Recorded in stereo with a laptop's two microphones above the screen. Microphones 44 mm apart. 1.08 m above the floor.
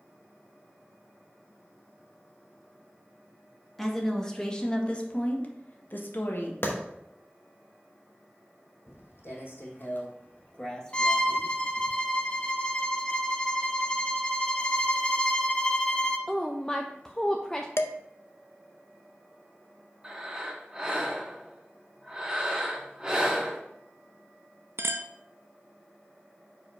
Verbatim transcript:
As an illustration of this point, the story Denniston Hill, Grass Walking. Oh, my poor precious.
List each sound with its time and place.
3.8 s a woman speaking: 5° left (ahead or behind), 1.9 m; by 6.5 s 60° left (ahead or behind), 1.5 m
6.6 s a clap: 55° left (ahead or behind), 1.1 m
8.9 s footsteps: 70° left (ahead or behind), 3 m; by 11.9 s 25° right (ahead or behind), 2.5 m
10.9 s a violin: 30° left (ahead or behind), 0.6 m
16.3 s a woman speaking: 15° left (ahead or behind), 0.6 m
17.8 s dishes clattering: 85° left, 0.5 m
20.0 s breathing: 20° right (ahead or behind), 3 m
24.8 s a clink: 70° right (ahead or behind), 0.5 m